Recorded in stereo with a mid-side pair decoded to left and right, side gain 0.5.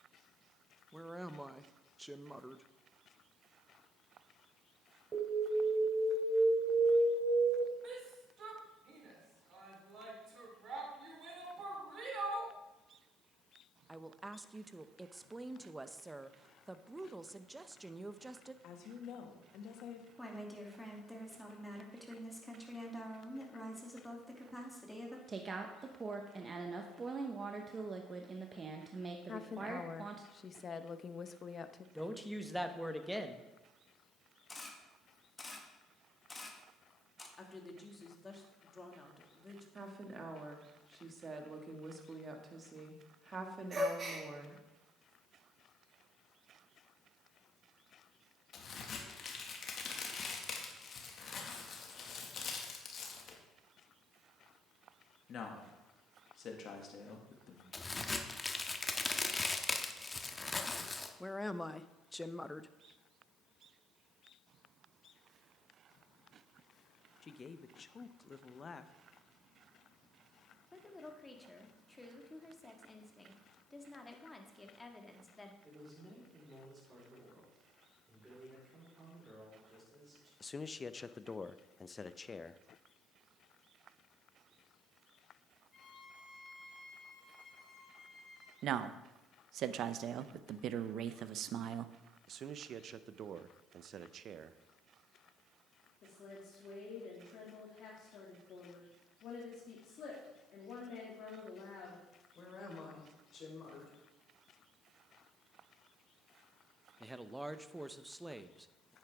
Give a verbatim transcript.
Where am I? Jim muttered. Mister Penis, I'd like to wrap you in a burrito. I will ask you to explain to us, sir, the brutal suggestion you have just did. As you know, and as I... Why, my dear friend, there is not a matter between this country and our own that rises above the capacity of a... Take out the pork and add enough boiling water to the liquid in the pan to make the Half required quantity, she said, looking wistfully out to... Don't use that word again. After the juice is thus drawn out, which... Half an hour, she said, looking wistfully out to sea. Half an hour more. No, said Drysdale. Where am I? Jim muttered. She gave a choked little laugh. But the little creature, true to her sex instinct, does not at once give evidence that... It was night in Mona's part of the world, and Billy had come upon the girl just as... As soon as she had shut the door and set a chair... No, said Drysdale, with the bitter wraith of a smile. As soon as she had shut the door and set a chair... The sled swayed and trembled, half started forward. One of his feet slipped, and one man groaned aloud. Where am I? Jim muttered. They had a large force of slaves,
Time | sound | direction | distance
0.9 | a woman speaking | 5° right | 0.7 m
5.1 | an alarm | 40° right | 3 m
7.8 | a shout | 55° right | 3.5 m
13.9 | a woman speaking | 15° right | 0.7 m
18.6 | a woman speaking | 70° left | 1.5 m
20.2 | a woman speaking | 5° left | 2.5 m
25.3 | a woman speaking | 35° right | 1.0 m
29.3 | a woman speaking | 40° left | 0.8 m
31.9 | a woman speaking | straight ahead | 1.1 m
34.5 | a camera shutter | 20° left | 1.7 m
37.4 | a woman speaking | 25° left | 2 m
39.8 | a woman speaking | 35° right | 1.7 m
43.7 | a gasp | 45° right | 3 m
48.5 | a crack | 50° left | 1.7 m
55.3 | a man speaking | 55° left | 2 m
57.7 | a crack | 25° left | 1.0 m
61.2 | a woman speaking | 10° left | 0.6 m
67.2 | a woman speaking | 35° left | 0.7 m
70.7 | a woman speaking | 20° left | 1.7 m
75.6 | a man speaking | 20° right | 4 m
80.4 | a man speaking | 25° left | 0.5 m
85.7 | a violin | 35° left | 3.5 m
88.6 | a man speaking | 65° right | 0.6 m
92.3 | a man speaking | 55° right | 0.6 m
96.0 | a woman speaking | 60° left | 2 m
102.3 | a woman speaking | 45° left | 4 m
107.0 | a man speaking | 10° right | 0.7 m